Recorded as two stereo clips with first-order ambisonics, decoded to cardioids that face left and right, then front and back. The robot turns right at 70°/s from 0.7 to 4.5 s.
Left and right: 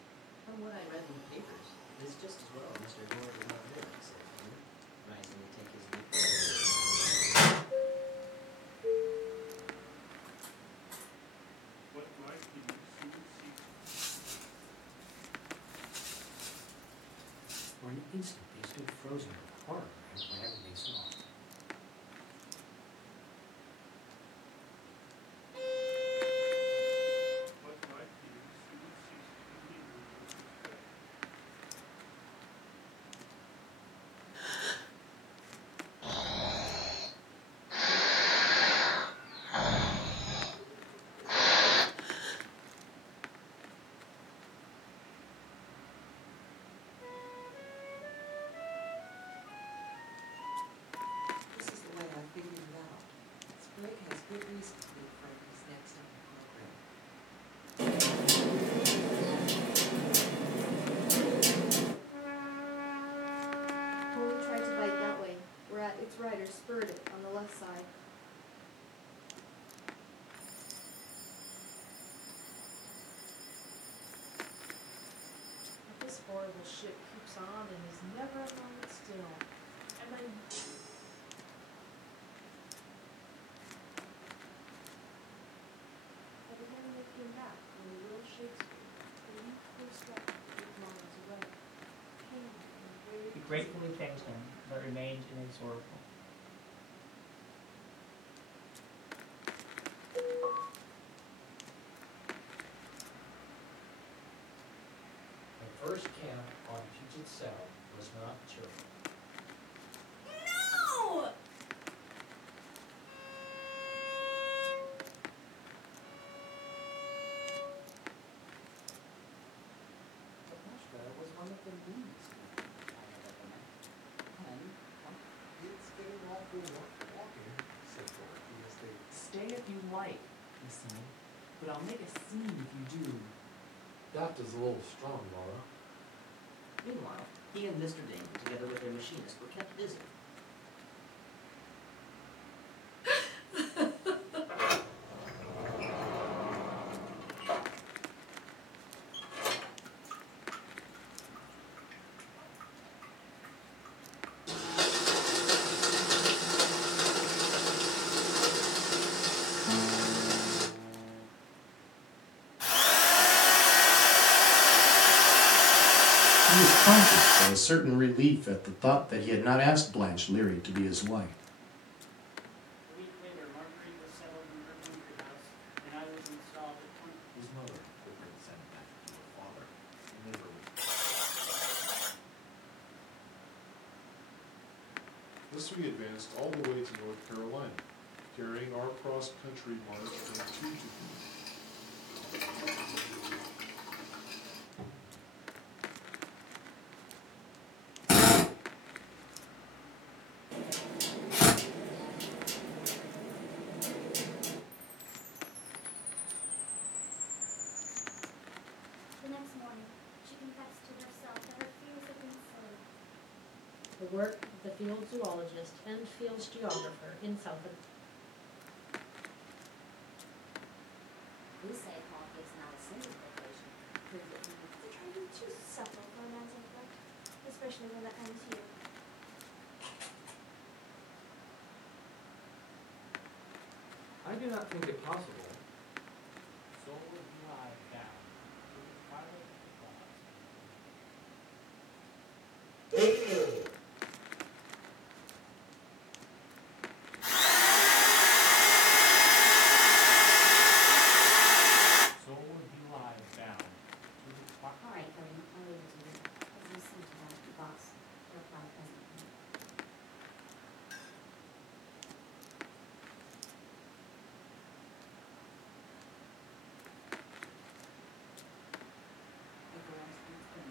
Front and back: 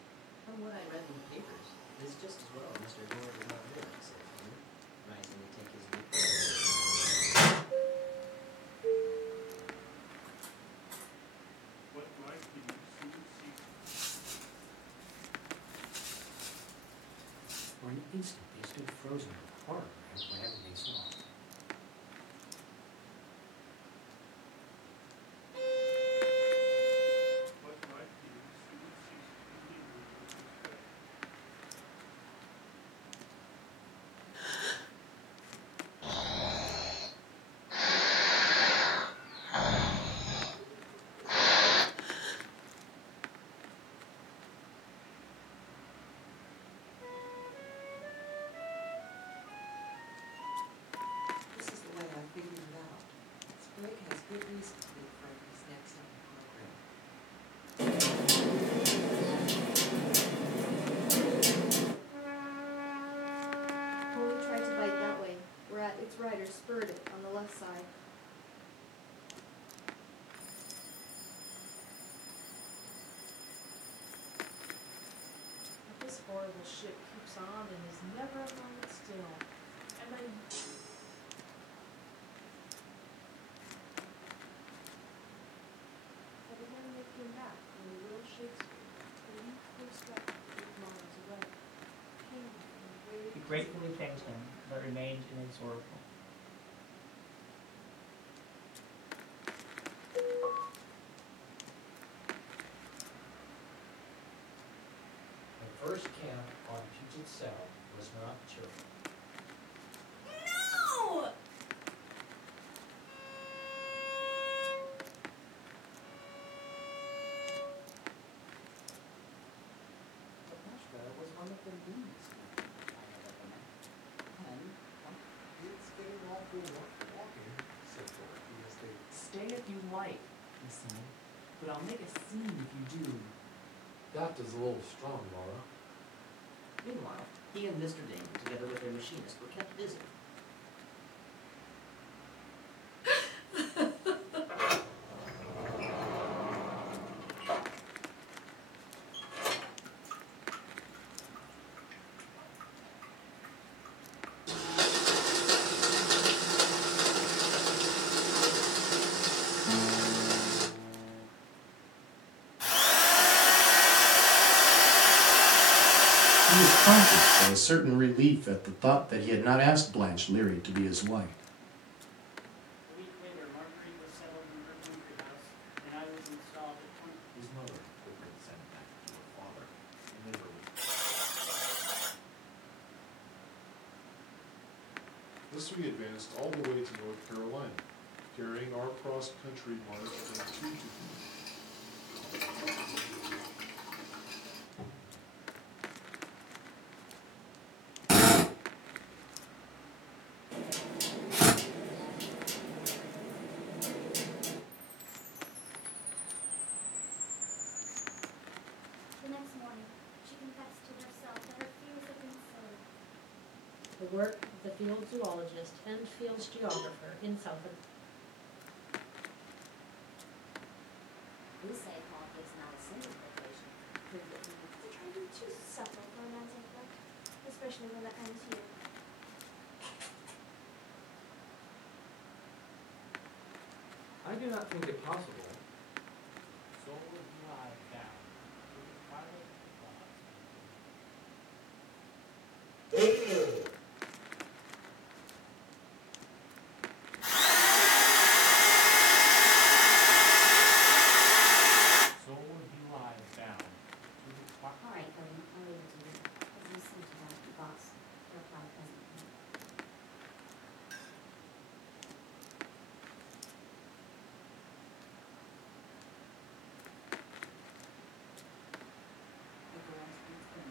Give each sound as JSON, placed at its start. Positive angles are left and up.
{"t": 0.5, "sound": "a man speaking", "azimuth_deg": 130, "distance_m": 1.7}
{"t": 6.1, "sound": "a door slam", "azimuth_deg": 75, "distance_m": 1.3}
{"t": 7.7, "sound": "a chime", "azimuth_deg": -165, "distance_m": 1.0}
{"t": 11.9, "sound": "a man speaking", "azimuth_deg": -50, "distance_m": 0.8}
{"t": 13.7, "sound": "footsteps", "azimuth_deg": 180, "distance_m": 1.0}
{"t": 17.8, "sound": "a man speaking", "azimuth_deg": 180, "distance_m": 0.7}
{"t": 20.1, "sound": "a bird", "azimuth_deg": 30, "distance_m": 1.5}
{"t": 25.5, "sound": "a violin", "azimuth_deg": -155, "distance_m": 0.9}
{"t": 27.6, "sound": "a man speaking", "azimuth_deg": -145, "distance_m": 1.2}
{"t": 34.3, "sound": "a gasp", "azimuth_deg": -10, "distance_m": 0.6}
{"t": 36.0, "sound": "snoring", "azimuth_deg": 30, "distance_m": 1.6}
{"t": 41.9, "sound": "a gasp", "azimuth_deg": 25, "distance_m": 0.9}
{"t": 47.0, "sound": "a flute", "azimuth_deg": 125, "distance_m": 0.7}
{"t": 51.5, "sound": "a woman speaking", "azimuth_deg": -80, "distance_m": 0.9}
{"t": 57.8, "sound": "knocking", "azimuth_deg": -105, "distance_m": 0.9}
{"t": 62.0, "sound": "a trumpet", "azimuth_deg": 85, "distance_m": 0.7}
{"t": 64.1, "sound": "a woman speaking", "azimuth_deg": 10, "distance_m": 1.0}
{"t": 70.3, "sound": "a bell", "azimuth_deg": 5, "distance_m": 1.3}
{"t": 75.9, "sound": "a woman speaking", "azimuth_deg": -115, "distance_m": 1.0}
{"t": 80.5, "sound": "a chime", "azimuth_deg": -135, "distance_m": 0.6}
{"t": 86.5, "sound": "a woman speaking", "azimuth_deg": -95, "distance_m": 0.8}
{"t": 93.3, "sound": "a man speaking", "azimuth_deg": -165, "distance_m": 1.2}
{"t": 100.2, "sound": "an alarm", "azimuth_deg": -60, "distance_m": 1.1}
{"t": 105.6, "sound": "a man speaking", "azimuth_deg": 80, "distance_m": 1.6}
{"t": 110.2, "sound": "a shout", "azimuth_deg": 60, "distance_m": 0.7}
{"t": 113.1, "sound": "a violin", "azimuth_deg": 70, "distance_m": 0.8}
{"t": 116.0, "sound": "a violin", "azimuth_deg": 65, "distance_m": 0.8}
{"t": 120.5, "sound": "a man speaking", "azimuth_deg": -40, "distance_m": 0.7}
{"t": 125.6, "sound": "a man speaking", "azimuth_deg": 20, "distance_m": 1.4}
{"t": 129.1, "sound": "a woman speaking", "azimuth_deg": 65, "distance_m": 1.2}
{"t": 134.1, "sound": "a man speaking", "azimuth_deg": -85, "distance_m": 1.0}
{"t": 136.8, "sound": "a man speaking", "azimuth_deg": 90, "distance_m": 1.4}
{"t": 143.0, "sound": "a giggle", "azimuth_deg": 25, "distance_m": 1.1}
{"t": 144.5, "sound": "a sliding door", "azimuth_deg": 75, "distance_m": 1.4}
{"t": 149.8, "sound": "a running tap", "azimuth_deg": -160, "distance_m": 0.6}
{"t": 154.5, "sound": "a blender", "azimuth_deg": -175, "distance_m": 0.7}
{"t": 159.7, "sound": "a guitar", "azimuth_deg": 65, "distance_m": 0.9}
{"t": 162.6, "sound": "a drill", "azimuth_deg": 55, "distance_m": 0.5}
{"t": 166.5, "sound": "a man speaking", "azimuth_deg": 160, "distance_m": 0.8}
{"t": 172.9, "sound": "a man speaking", "azimuth_deg": -15, "distance_m": 0.8}
{"t": 177.3, "sound": "a man speaking", "azimuth_deg": 90, "distance_m": 1.2}
{"t": 180.8, "sound": "a buzzer", "azimuth_deg": 110, "distance_m": 0.8}
{"t": 185.5, "sound": "a man speaking", "azimuth_deg": 75, "distance_m": 0.8}
{"t": 189.9, "sound": "boiling", "azimuth_deg": 50, "distance_m": 0.6}
{"t": 194.8, "sound": "a cupboard door", "azimuth_deg": -60, "distance_m": 0.7}
{"t": 198.1, "sound": "a drill", "azimuth_deg": 110, "distance_m": 1.0}
{"t": 200.5, "sound": "knocking", "azimuth_deg": -125, "distance_m": 0.6}
{"t": 204.7, "sound": "a chime", "azimuth_deg": 95, "distance_m": 0.8}
{"t": 209.2, "sound": "a woman speaking", "azimuth_deg": 120, "distance_m": 1.0}
{"t": 214.0, "sound": "a woman speaking", "azimuth_deg": 175, "distance_m": 0.8}
{"t": 216.7, "sound": "a cowbell", "azimuth_deg": 65, "distance_m": 1.4}
{"t": 221.6, "sound": "a woman speaking", "azimuth_deg": -40, "distance_m": 0.6}
{"t": 224.7, "sound": "a woman speaking", "azimuth_deg": -75, "distance_m": 1.1}
{"t": 229.6, "sound": "tearing paper", "azimuth_deg": 80, "distance_m": 1.6}
{"t": 234.2, "sound": "a man speaking", "azimuth_deg": 15, "distance_m": 0.9}
{"t": 236.8, "sound": "a man speaking", "azimuth_deg": 80, "distance_m": 1.5}
{"t": 242.9, "sound": "a blender", "azimuth_deg": -145, "distance_m": 1.0}
{"t": 247.2, "sound": "a drill", "azimuth_deg": 50, "distance_m": 0.7}
{"t": 252.2, "sound": "a man speaking", "azimuth_deg": 130, "distance_m": 0.8}
{"t": 254.8, "sound": "a woman speaking", "azimuth_deg": 35, "distance_m": 1.6}
{"t": 260.9, "sound": "a clink", "azimuth_deg": 125, "distance_m": 0.6}
{"t": 269.7, "sound": "a woman speaking", "azimuth_deg": 160, "distance_m": 1.1}